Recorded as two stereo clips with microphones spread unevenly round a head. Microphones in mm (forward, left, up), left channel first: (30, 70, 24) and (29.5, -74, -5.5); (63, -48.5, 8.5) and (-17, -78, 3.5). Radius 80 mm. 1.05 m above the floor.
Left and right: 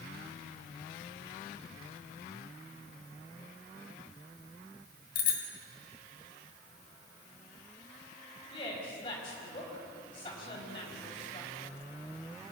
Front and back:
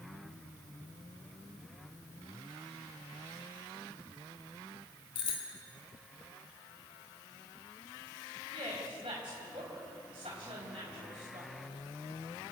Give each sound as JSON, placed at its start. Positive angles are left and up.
{"t": 5.2, "sound": "a bicycle bell", "azimuth_deg": 65, "distance_m": 3.5}
{"t": 8.5, "sound": "a woman speaking", "azimuth_deg": 150, "distance_m": 5.5}